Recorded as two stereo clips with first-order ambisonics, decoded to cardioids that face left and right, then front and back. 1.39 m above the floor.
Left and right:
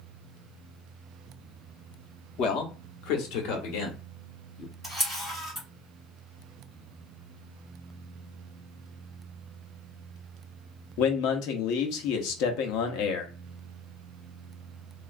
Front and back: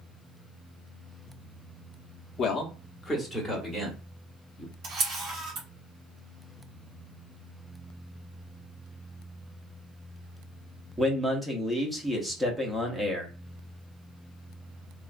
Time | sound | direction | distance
2.4 | a man speaking | 60° left | 0.8 m
4.8 | a camera shutter | 175° left | 1.7 m
11.0 | a man speaking | 95° left | 0.8 m